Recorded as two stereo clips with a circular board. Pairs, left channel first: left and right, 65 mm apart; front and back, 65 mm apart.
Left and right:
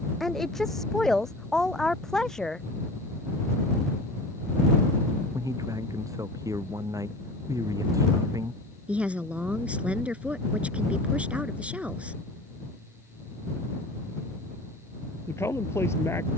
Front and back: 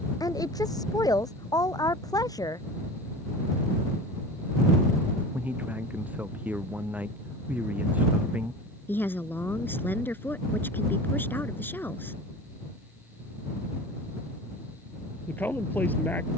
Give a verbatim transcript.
and it just spoils all our pleasure. When he dragged himself here one night, weary and starving, he has a long, slender foot which can be pushed out of the shells. The commonplace Mac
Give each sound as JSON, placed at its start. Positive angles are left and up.
{"t": 0.2, "sound": "a woman speaking", "azimuth_deg": 5}
{"t": 5.3, "sound": "a man speaking", "azimuth_deg": -115}
{"t": 8.9, "sound": "a woman speaking", "azimuth_deg": -30}
{"t": 15.3, "sound": "a man speaking", "azimuth_deg": 55}